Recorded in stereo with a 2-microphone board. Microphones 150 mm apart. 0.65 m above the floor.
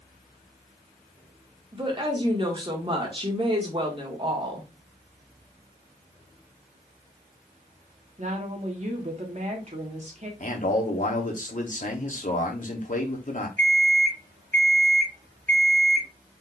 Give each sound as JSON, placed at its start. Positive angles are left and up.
{"t": 1.7, "sound": "a woman speaking", "side_deg": -30, "distance_m": 1.7}
{"t": 8.2, "sound": "a woman speaking", "side_deg": -45, "distance_m": 1.4}
{"t": 10.4, "sound": "a man speaking", "side_deg": 55, "distance_m": 1.1}
{"t": 13.6, "sound": "an alarm clock", "side_deg": -55, "distance_m": 1.9}